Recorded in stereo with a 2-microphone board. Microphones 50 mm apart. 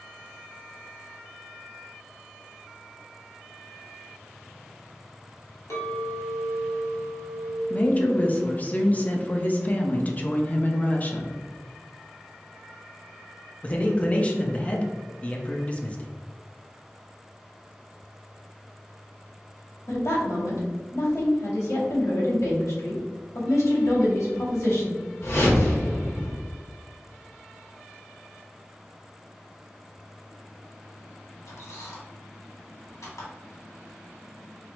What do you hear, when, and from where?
5.7 s a clink: 85° left, 1.5 m
7.7 s a woman speaking: 30° left (ahead or behind), 0.7 m
13.6 s a man speaking: 25° left (ahead or behind), 0.7 m
19.9 s a woman speaking: 80° left, 2.0 m
25.2 s a whoosh: 60° left (ahead or behind), 1.3 m
31.5 s a squeak: 85° left, 1.8 m